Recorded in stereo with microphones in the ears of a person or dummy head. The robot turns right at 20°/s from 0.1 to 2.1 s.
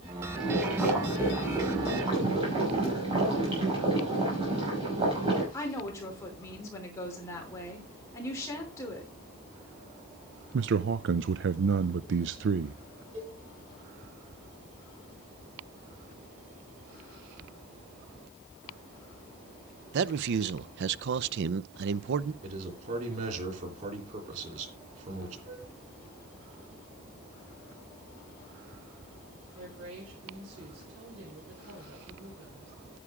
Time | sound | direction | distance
0.3 | boiling | straight behind | 6 m
5.5 | a woman speaking | 15° left (ahead or behind) | 3 m
10.5 | a man speaking | 65° right (ahead or behind) | 0.5 m
13.1 | a cowbell | 45° right (ahead or behind) | 8 m
19.9 | a man speaking | 65° right (ahead or behind) | 0.5 m
22.4 | a man speaking | 45° right (ahead or behind) | 3.5 m
25.5 | a flute | 65° right (ahead or behind) | 5 m
29.6 | a woman speaking | 85° right | 4 m